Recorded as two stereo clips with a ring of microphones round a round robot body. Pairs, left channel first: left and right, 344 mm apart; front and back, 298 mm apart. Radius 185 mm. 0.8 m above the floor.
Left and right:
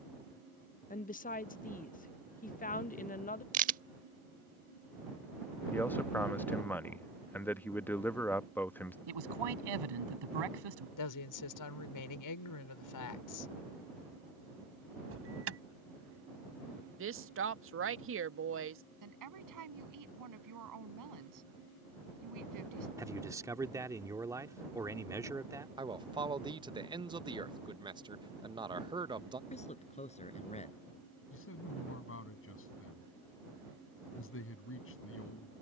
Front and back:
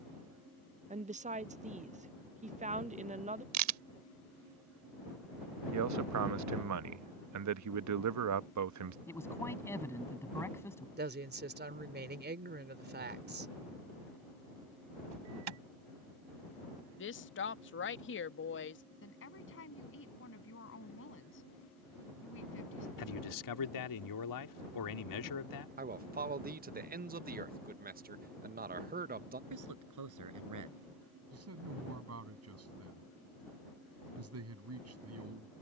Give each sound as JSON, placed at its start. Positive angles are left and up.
{"t": 0.9, "sound": "a woman speaking", "azimuth_deg": 135}
{"t": 3.5, "sound": "a crack", "azimuth_deg": -150}
{"t": 5.7, "sound": "a man speaking", "azimuth_deg": 175}
{"t": 9.1, "sound": "a man speaking", "azimuth_deg": -85}
{"t": 11.0, "sound": "a woman speaking", "azimuth_deg": 125}
{"t": 15.1, "sound": "an alarm", "azimuth_deg": -140}
{"t": 17.0, "sound": "a woman speaking", "azimuth_deg": -45}
{"t": 19.0, "sound": "a woman speaking", "azimuth_deg": -55}
{"t": 23.0, "sound": "a man speaking", "azimuth_deg": -10}
{"t": 25.8, "sound": "a man speaking", "azimuth_deg": -155}
{"t": 29.5, "sound": "a man speaking", "azimuth_deg": 160}
{"t": 31.3, "sound": "a man speaking", "azimuth_deg": 145}